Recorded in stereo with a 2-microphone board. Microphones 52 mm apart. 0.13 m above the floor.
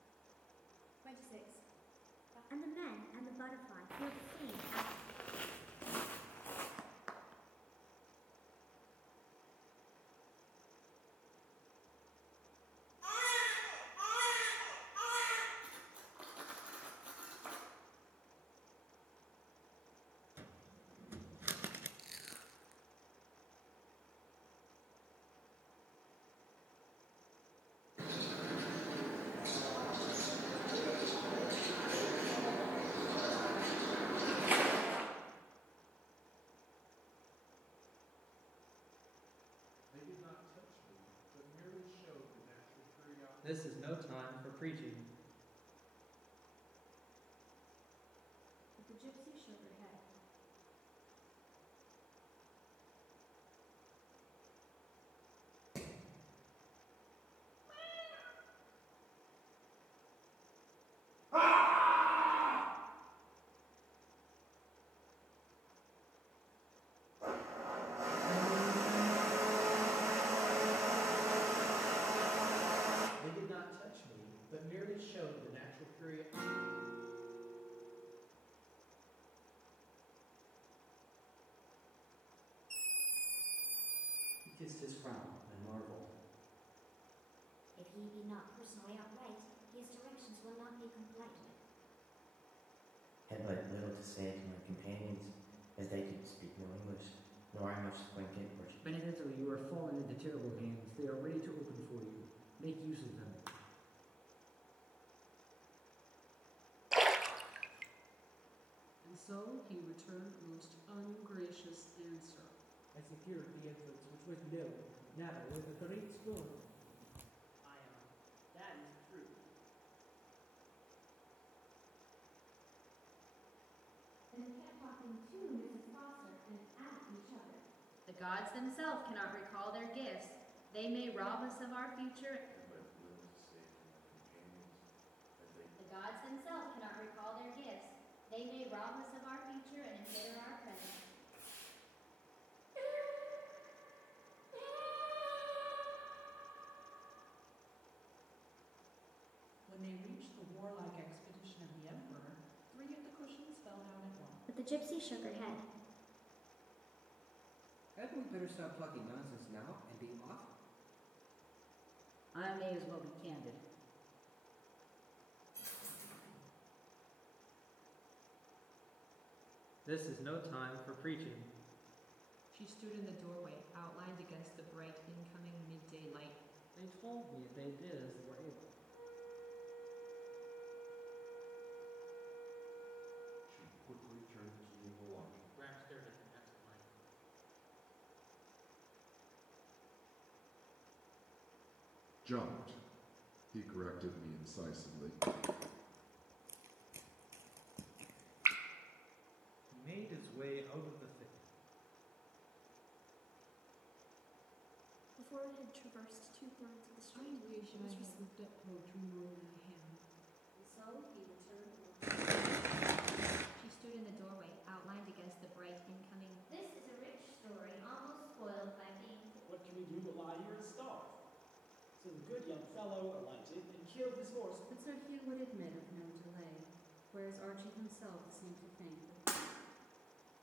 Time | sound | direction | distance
1.0 | a woman speaking | 45° right (ahead or behind) | 2 m
2.5 | a woman speaking | 40° left (ahead or behind) | 1.4 m
3.9 | footsteps | 20° right (ahead or behind) | 0.7 m
6.8 | a crack | 15° right (ahead or behind) | 0.9 m
13.0 | a baby crying | 40° left (ahead or behind) | 4 m
15.6 | cutlery clinking | 20° right (ahead or behind) | 2.5 m
20.4 | a cupboard door | 45° right (ahead or behind) | 0.5 m
22.0 | crushing | 5° left (ahead or behind) | 0.9 m
28.0 | a bird | 50° right (ahead or behind) | 2.5 m
34.1 | a splash | 30° right (ahead or behind) | 1.9 m
39.9 | a man speaking | 10° right (ahead or behind) | 5.5 m
43.4 | a man speaking | 15° right (ahead or behind) | 2 m
48.8 | a woman speaking | 10° right (ahead or behind) | 2 m
55.8 | hammering | centre (ahead or behind) | 5 m
57.7 | a cat meowing | 10° left (ahead or behind) | 2.5 m
61.3 | a scream | 60° right (ahead or behind) | 4.5 m
67.2 | a blender | 70° right (ahead or behind) | 1.7 m
73.2 | a man speaking | 35° right (ahead or behind) | 5 m
76.3 | a guitar | 35° right (ahead or behind) | 2 m
82.7 | a scream | 15° left (ahead or behind) | 1.5 m
84.5 | a man speaking | 55° right (ahead or behind) | 3.5 m
87.8 | a woman speaking | 25° right (ahead or behind) | 3 m
93.3 | a man speaking | 70° right (ahead or behind) | 3 m
98.8 | a man speaking | 25° right (ahead or behind) | 1.7 m
103.5 | crushing | 35° right (ahead or behind) | 1.4 m
106.9 | a splash | 5° right (ahead or behind) | 0.5 m
109.0 | a woman speaking | 5° right (ahead or behind) | 1.1 m
112.9 | a woman speaking | 60° left (ahead or behind) | 2.5 m
115.5 | dripping | 40° right (ahead or behind) | 0.5 m
117.6 | a man speaking | 25° right (ahead or behind) | 3.5 m
124.3 | a woman speaking | 25° right (ahead or behind) | 5 m
128.1 | a woman speaking | 10° left (ahead or behind) | 1.5 m
132.5 | a man speaking | 25° right (ahead or behind) | 4 m
135.8 | a woman speaking | 20° left (ahead or behind) | 4.5 m
140.0 | a splash | 50° left (ahead or behind) | 4 m
142.8 | singing | 70° right (ahead or behind) | 3 m
149.7 | a woman speaking | 40° right (ahead or behind) | 3 m
154.5 | a woman speaking | 10° left (ahead or behind) | 1.4 m
158.0 | a man speaking | 40° right (ahead or behind) | 2.5 m
162.3 | a woman speaking | centre (ahead or behind) | 1.2 m
165.6 | a dropped coin | 60° left (ahead or behind) | 2.5 m
169.9 | a man speaking | 30° left (ahead or behind) | 1.3 m
172.5 | a woman speaking | 15° right (ahead or behind) | 1.2 m
176.8 | a man speaking | 20° left (ahead or behind) | 1.4 m
178.9 | a flute | 40° right (ahead or behind) | 5 m
183.5 | a man speaking | 35° right (ahead or behind) | 4.5 m
185.6 | a man speaking | 15° right (ahead or behind) | 3 m
192.2 | a man speaking | 5° right (ahead or behind) | 1.4 m
195.2 | a crack | 65° right (ahead or behind) | 0.6 m
199.7 | a man speaking | 40° right (ahead or behind) | 1.6 m
205.2 | a woman speaking | 10° left (ahead or behind) | 1.3 m
207.1 | a woman speaking | centre (ahead or behind) | 1.1 m
210.6 | a woman speaking | 50° right (ahead or behind) | 3 m
212.0 | crumpling | 60° right (ahead or behind) | 0.6 m
213.6 | a woman speaking | 15° right (ahead or behind) | 1.1 m
216.5 | a woman speaking | 10° right (ahead or behind) | 5 m
219.5 | a man speaking | 20° left (ahead or behind) | 4 m
224.7 | a woman speaking | 45° right (ahead or behind) | 1.8 m
229.3 | breaking glass | 50° right (ahead or behind) | 2.5 m